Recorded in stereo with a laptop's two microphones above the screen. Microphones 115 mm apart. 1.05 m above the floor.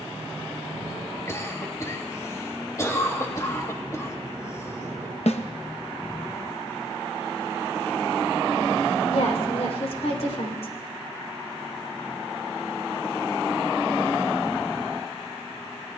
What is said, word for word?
Yes, and it feels quite different.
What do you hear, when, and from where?
1.3 s a cough: 30° left (ahead or behind), 2.5 m
5.3 s a snare drum: 70° left (ahead or behind), 0.9 m
9.1 s a woman speaking: 70° left (ahead or behind), 3.5 m